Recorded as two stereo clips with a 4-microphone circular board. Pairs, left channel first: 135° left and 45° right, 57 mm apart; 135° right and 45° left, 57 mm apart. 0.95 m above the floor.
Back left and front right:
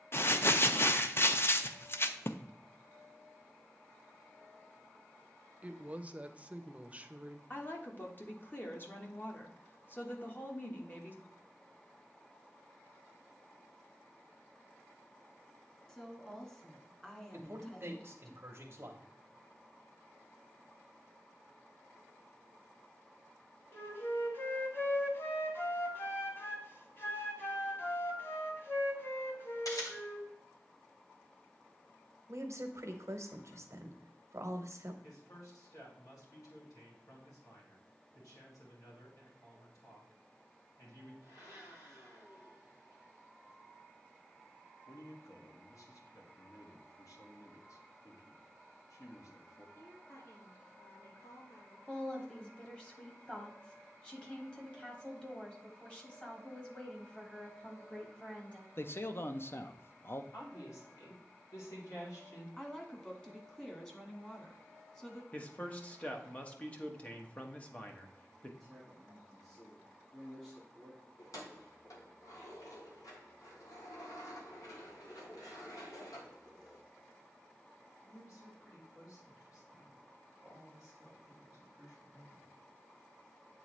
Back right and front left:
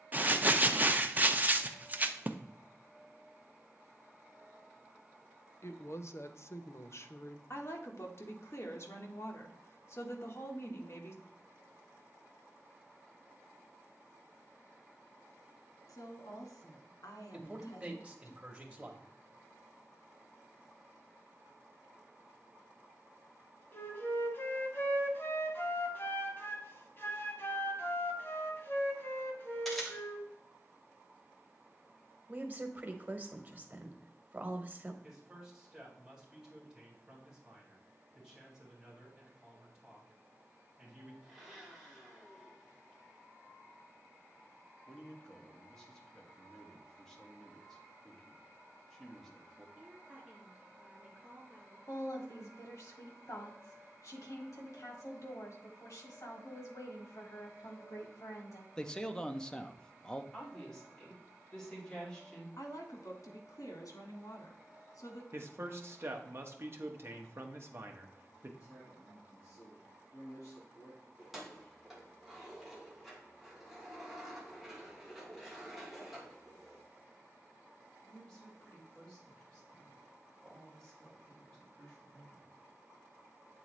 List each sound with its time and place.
0.1 s crumpling: 100° left, 0.5 m
5.6 s a woman speaking: 105° right, 0.6 m
7.5 s a woman speaking: 175° right, 1.2 m
15.9 s a woman speaking: 145° right, 1.7 m
17.3 s a man speaking: 20° right, 0.9 m
23.7 s a flute: 175° left, 1.3 m
29.6 s a camera shutter: 140° left, 1.9 m
32.3 s a woman speaking: 15° right, 0.9 m
35.0 s a man speaking: 125° left, 3 m
41.2 s a blender: 135° left, 2.5 m
44.9 s a man speaking: 145° left, 1.5 m
49.8 s a woman speaking: 110° left, 1.9 m
51.9 s a woman speaking: 155° right, 1.8 m
58.8 s a man speaking: 150° left, 0.6 m
60.3 s a woman speaking: 150° left, 2.5 m
62.6 s a woman speaking: 150° right, 1.7 m
65.3 s a man speaking: 75° left, 1.0 m
68.6 s a man speaking: 155° right, 2 m
71.2 s keys jangling: 130° left, 1.6 m
78.0 s a woman speaking: 150° left, 3.5 m